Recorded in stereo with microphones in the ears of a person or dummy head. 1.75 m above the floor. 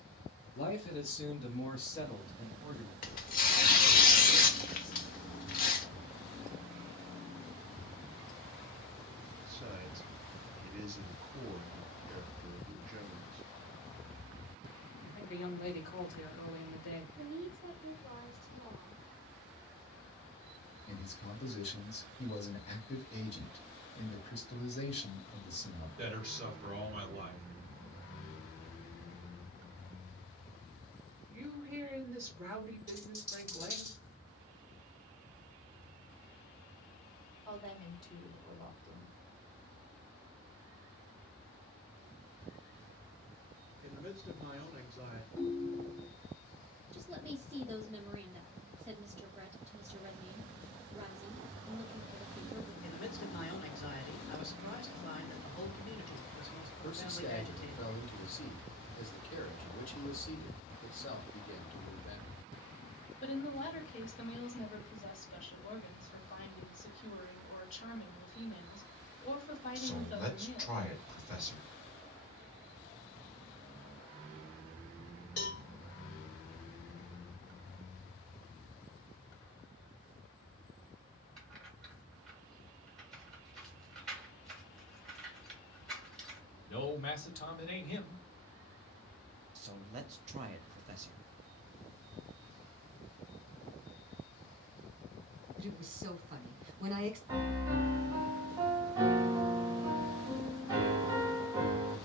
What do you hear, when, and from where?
0.6 s a man speaking: 45° left (ahead or behind), 0.6 m; by 2.9 s 15° left (ahead or behind), 1.5 m
3.0 s tearing paper: 45° left (ahead or behind), 0.6 m
9.4 s a man speaking: 40° right (ahead or behind), 0.8 m
15.0 s a woman speaking: 65° left (ahead or behind), 1.1 m
17.2 s a woman speaking: 15° left (ahead or behind), 1.7 m
20.9 s a man speaking: 40° left (ahead or behind), 1.5 m
26.0 s a man speaking: 30° right (ahead or behind), 2.0 m
31.3 s a woman speaking: 15° right (ahead or behind), 1.0 m
32.9 s a dropped coin: 10° left (ahead or behind), 1.7 m
37.5 s a woman speaking: centre (ahead or behind), 2 m
43.8 s a man speaking: 30° right (ahead or behind), 1.9 m
45.4 s a ringtone: 10° left (ahead or behind), 0.9 m
46.9 s a woman speaking: 10° right (ahead or behind), 0.5 m
52.8 s a man speaking: 50° left (ahead or behind), 1.3 m
56.8 s a man speaking: 45° left (ahead or behind), 1.1 m
63.2 s a woman speaking: 40° left (ahead or behind), 1.3 m
69.8 s a man speaking: 10° right (ahead or behind), 2.0 m
75.4 s a cowbell: 55° left (ahead or behind), 1.6 m
81.4 s keys jangling: 5° right (ahead or behind), 0.9 m
86.7 s a man speaking: 45° left (ahead or behind), 1.2 m
89.5 s a man speaking: 40° right (ahead or behind), 0.7 m
95.6 s a woman speaking: 35° right (ahead or behind), 0.9 m
97.3 s a piano: 15° right (ahead or behind), 0.6 m